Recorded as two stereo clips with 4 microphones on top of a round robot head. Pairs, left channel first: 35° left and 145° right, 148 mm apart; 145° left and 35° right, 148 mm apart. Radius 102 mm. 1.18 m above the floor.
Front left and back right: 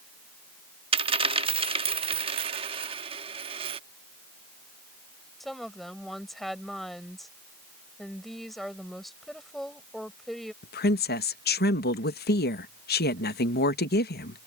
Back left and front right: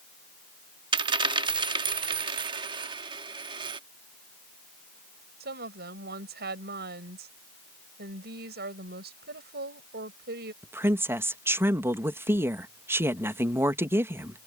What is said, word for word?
Some of them once had minds, and these are the most pitiful or pitiable. The princess trembled with fear. She had nothing more to give him.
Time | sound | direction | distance
0.9 | a dropped coin | 95° right | ?
5.4 | a woman speaking | 55° right | ?
10.6 | a woman speaking | 40° left | ?